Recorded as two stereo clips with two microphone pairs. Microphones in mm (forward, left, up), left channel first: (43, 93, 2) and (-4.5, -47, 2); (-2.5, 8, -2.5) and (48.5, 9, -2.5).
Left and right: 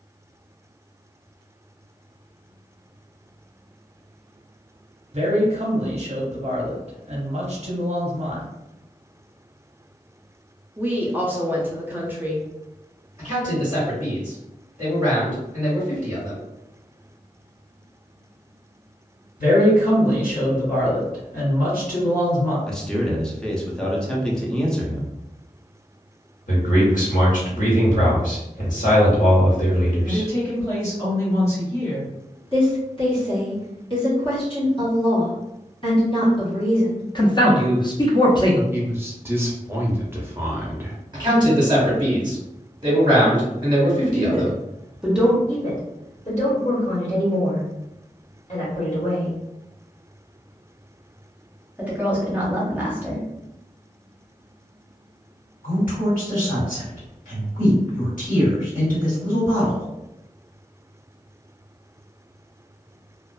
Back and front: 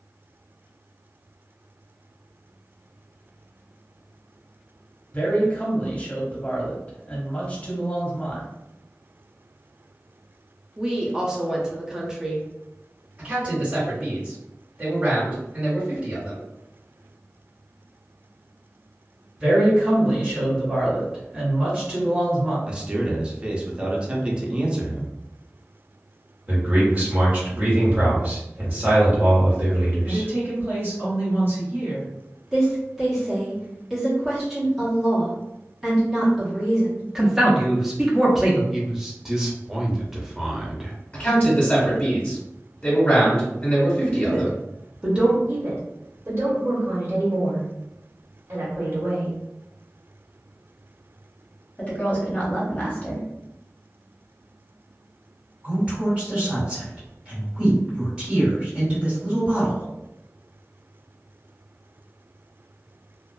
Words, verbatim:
Very comely showed the varlet, and much to Milon's mind. We also went to the country. I counted the separate beads. They were round, and there were fifty of them. Very comely showed the varlet, and much to Milon's mind. I stared at his face without attempting to answer him. The Greeks marched breathing prowess and silent awe of their leaders. Had it taken place only once a year? This, they say, is a question of law, and not of reason. Confound you, speak more plainly. He was disappointed to find. I counted the separate beads. They were round, and there were fifty keep of it. them. But don't keep it, but don't work on it anymore. And I put it away. But the girls could not love the master. Go towards the sunset and weep your tears into this little bottle.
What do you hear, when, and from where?
5.1 s a man speaking: 125° right, 0.8 m
10.8 s a woman speaking: 45° right, 0.5 m
13.2 s a man speaking: 65° left, 1.8 m
19.4 s a man speaking: 70° left, 1.8 m
22.7 s a man speaking: 5° left, 0.5 m
26.5 s a man speaking: 60° left, 1.4 m
30.1 s a woman speaking: 15° left, 1.5 m
32.5 s a woman speaking: 80° left, 1.0 m
37.1 s a man speaking: 75° left, 0.6 m
38.7 s a man speaking: 60° right, 0.6 m
41.1 s a man speaking: 150° right, 0.8 m
44.1 s a woman speaking: 25° right, 0.6 m
45.5 s a woman speaking: 45° left, 1.3 m
51.8 s a woman speaking: 175° right, 0.9 m
55.6 s a woman speaking: 70° left, 1.9 m